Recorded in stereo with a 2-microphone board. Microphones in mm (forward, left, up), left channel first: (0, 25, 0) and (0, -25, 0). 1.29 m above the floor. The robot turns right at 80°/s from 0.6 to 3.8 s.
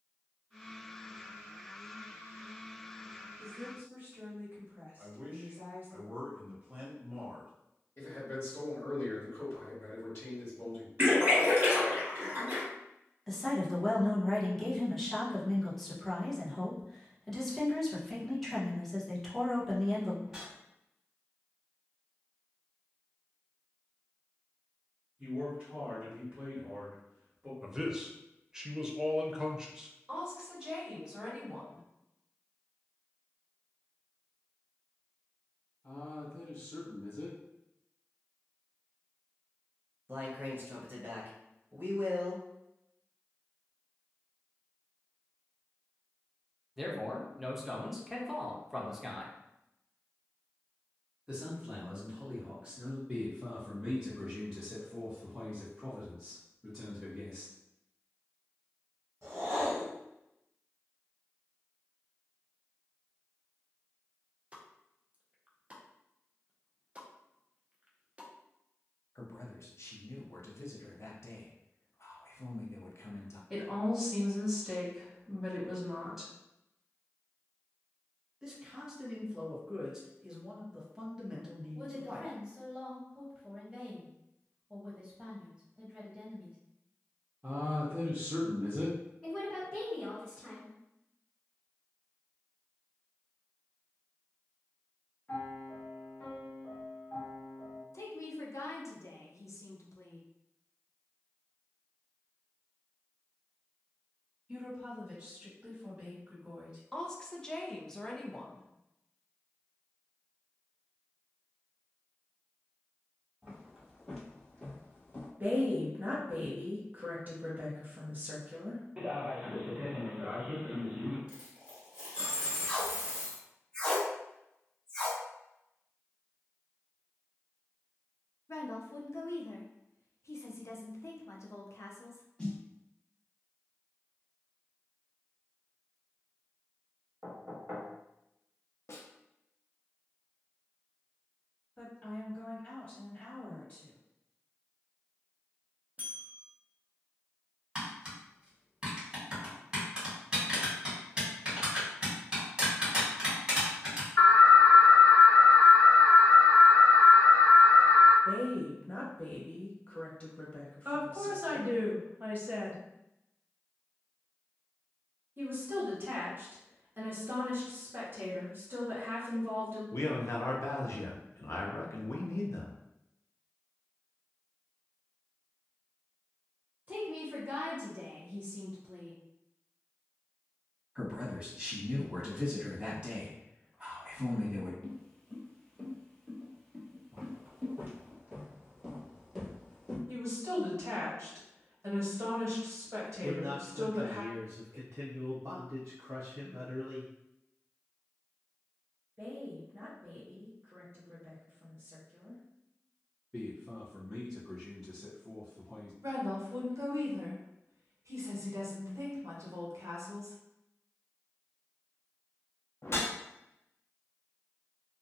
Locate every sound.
3.4 s a woman speaking: 75° right, 1.2 m; by 6.0 s 40° right, 1.2 m
5.0 s a man speaking: 30° right (ahead or behind), 1.0 m
8.0 s a man speaking: 55° left (ahead or behind), 1.2 m
11.0 s a splash: 40° right (ahead or behind), 1.5 m
13.3 s a woman speaking: 5° left (ahead or behind), 0.9 m
20.2 s a whoosh: 10° right (ahead or behind), 1.6 m
25.2 s a man speaking: 30° right (ahead or behind), 1.3 m
27.6 s a man speaking: 10° right (ahead or behind), 0.5 m
30.1 s a woman speaking: 15° right (ahead or behind), 1.3 m
35.8 s a man speaking: 50° left (ahead or behind), 0.9 m
40.1 s a man speaking: 45° right (ahead or behind), 0.8 m
46.8 s a man speaking: 5° right (ahead or behind), 0.6 m
51.3 s a man speaking: 20° right (ahead or behind), 1.1 m
53.1 s a man speaking: 10° right (ahead or behind), 0.9 m
59.2 s a whoosh: 70° right (ahead or behind), 1.3 m
64.5 s a pop: 25° right (ahead or behind), 0.5 m
69.2 s a man speaking: 65° left (ahead or behind), 0.6 m
73.5 s a woman speaking: centre (ahead or behind), 0.8 m
78.4 s a man speaking: 10° right (ahead or behind), 0.9 m
81.8 s a woman speaking: 20° right (ahead or behind), 0.6 m
87.4 s a man speaking: 35° right (ahead or behind), 0.6 m
89.2 s a woman speaking: 15° left (ahead or behind), 1.0 m
95.3 s a piano: 35° left (ahead or behind), 0.8 m
97.9 s a woman speaking: 80° left, 0.6 m
104.5 s a woman speaking: 20° right (ahead or behind), 1.6 m
106.9 s a woman speaking: 10° left (ahead or behind), 0.5 m
113.4 s footsteps: 5° right (ahead or behind), 1.7 m; by 115.3 s 30° left (ahead or behind), 1.5 m
115.4 s a woman speaking: 35° right (ahead or behind), 0.8 m
119.0 s a man speaking: 20° right (ahead or behind), 1.0 m
121.3 s a dropped coin: 20° right (ahead or behind), 1.4 m
122.7 s tape being pulled: 15° left (ahead or behind), 0.7 m
128.5 s a woman speaking: 65° left (ahead or behind), 0.5 m
132.4 s a snare drum: 20° left (ahead or behind), 0.8 m
137.2 s knocking: 45° right (ahead or behind), 1.2 m
138.9 s a snare drum: 60° left (ahead or behind), 0.5 m
141.8 s a woman speaking: 25° left (ahead or behind), 1.2 m
146.0 s a bell: 30° right (ahead or behind), 0.7 m
147.8 s tapping: 20° right (ahead or behind), 1.6 m
154.2 s an alarm: 40° left (ahead or behind), 1.0 m
158.2 s a woman speaking: 30° left (ahead or behind), 0.9 m
160.8 s a woman speaking: 40° right (ahead or behind), 0.7 m
165.4 s a woman speaking: 45° right (ahead or behind), 1.0 m
169.9 s a man speaking: 75° left (ahead or behind), 0.6 m
176.9 s a woman speaking: 30° right (ahead or behind), 0.5 m
180.9 s a man speaking: 25° right (ahead or behind), 1.6 m
184.8 s footsteps: 20° left (ahead or behind), 1.5 m; by 188.1 s centre (ahead or behind), 1.5 m
187.1 s footsteps: 45° right (ahead or behind), 1.8 m; by 190.0 s 15° left (ahead or behind), 1.3 m
190.1 s a woman speaking: 70° right (ahead or behind), 1.2 m
193.2 s a man speaking: 75° right (ahead or behind), 0.5 m
199.2 s a woman speaking: 45° right (ahead or behind), 0.7 m
203.3 s a man speaking: 5° right (ahead or behind), 0.7 m
206.0 s a woman speaking: 85° right, 0.8 m
212.8 s a whoosh: 55° left (ahead or behind), 0.5 m